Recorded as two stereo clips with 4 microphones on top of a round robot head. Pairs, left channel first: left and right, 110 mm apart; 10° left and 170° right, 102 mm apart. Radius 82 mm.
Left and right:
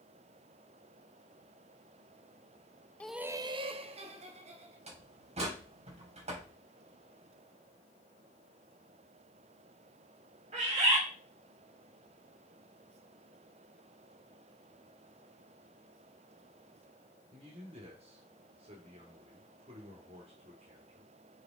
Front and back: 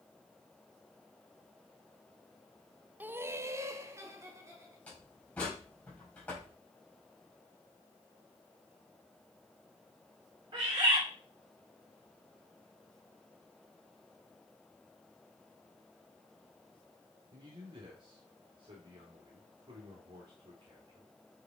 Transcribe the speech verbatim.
When you do this, said the young lady, putting her horse to a canter,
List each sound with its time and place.
3.0 s laughter: 150° left, 0.6 m; by 4.8 s 105° right, 2.5 m
4.9 s a door slam: 70° right, 4 m
10.5 s a bird: 120° right, 4.5 m
17.3 s a man speaking: 125° right, 3 m